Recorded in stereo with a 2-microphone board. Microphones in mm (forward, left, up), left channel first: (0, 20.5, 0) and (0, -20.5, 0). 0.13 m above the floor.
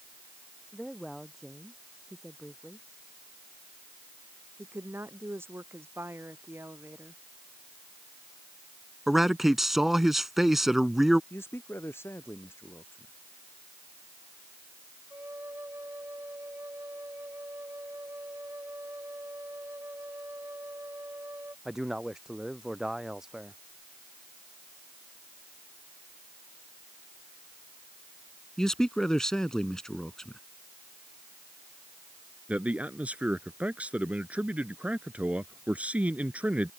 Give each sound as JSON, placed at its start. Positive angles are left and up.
{"t": 0.7, "sound": "a woman speaking", "side_deg": 5}
{"t": 4.6, "sound": "a woman speaking", "side_deg": -75}
{"t": 9.1, "sound": "a man speaking", "side_deg": -5}
{"t": 11.3, "sound": "a man speaking", "side_deg": 80}
{"t": 15.1, "sound": "a flute", "side_deg": -75}
{"t": 21.6, "sound": "a man speaking", "side_deg": -10}
{"t": 28.6, "sound": "a man speaking", "side_deg": 15}
{"t": 32.5, "sound": "a man speaking", "side_deg": -35}